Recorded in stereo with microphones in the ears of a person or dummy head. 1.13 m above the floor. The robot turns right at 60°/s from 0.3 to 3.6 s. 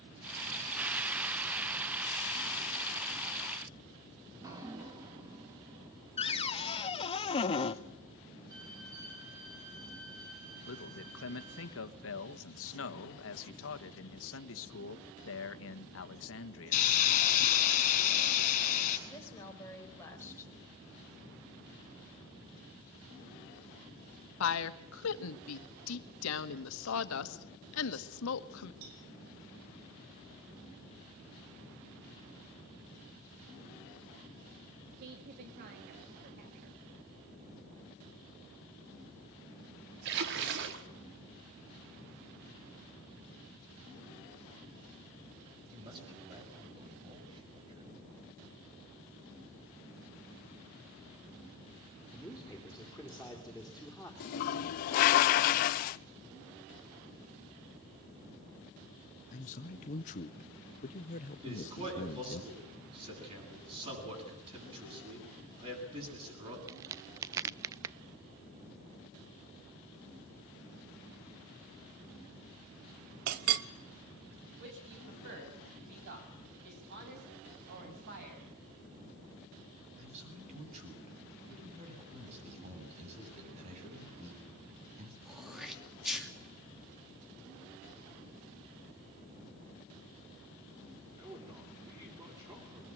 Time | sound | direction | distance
4.3 | dripping | 20° right (ahead or behind) | 2.5 m
6.2 | a cupboard door | 30° left (ahead or behind) | 0.9 m
8.5 | a violin | 25° right (ahead or behind) | 8.5 m
10.7 | a man speaking | 65° left (ahead or behind) | 1.6 m
16.7 | a hiss | 45° left (ahead or behind) | 5.5 m
19.1 | a woman speaking | 15° left (ahead or behind) | 4.5 m
24.4 | a woman speaking | 80° left | 1.5 m
28.8 | a cowbell | 70° right (ahead or behind) | 5.5 m
35.0 | a woman speaking | 50° right (ahead or behind) | 2 m
40.0 | a splash | 65° right (ahead or behind) | 2.5 m
45.7 | a man speaking | 25° right (ahead or behind) | 6.5 m
52.1 | a man speaking | centre (ahead or behind) | 3.5 m
54.2 | a toilet flushing | 45° left (ahead or behind) | 0.6 m
59.3 | a man speaking | 35° left (ahead or behind) | 0.8 m
61.4 | a man speaking | 30° right (ahead or behind) | 9.5 m
66.7 | a crack | 20° right (ahead or behind) | 0.5 m
73.3 | a clink | 50° right (ahead or behind) | 0.7 m
74.6 | a man speaking | 60° right (ahead or behind) | 7 m
80.0 | a man speaking | 40° right (ahead or behind) | 8 m
85.2 | throat clearing | 5° right (ahead or behind) | 2.5 m
91.2 | a man speaking | 20° right (ahead or behind) | 3.5 m